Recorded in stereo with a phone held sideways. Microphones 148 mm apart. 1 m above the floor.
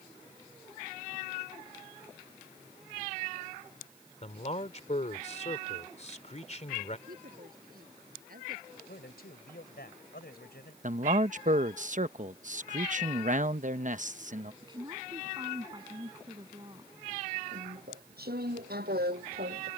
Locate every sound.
4.2 s a man speaking: 45° left (ahead or behind)
7.1 s a woman speaking: 65° right (ahead or behind)
8.7 s a man speaking: 85° left
10.8 s a man speaking: 55° right (ahead or behind)
14.6 s a woman speaking: 30° right (ahead or behind)
17.5 s chewing: 85° right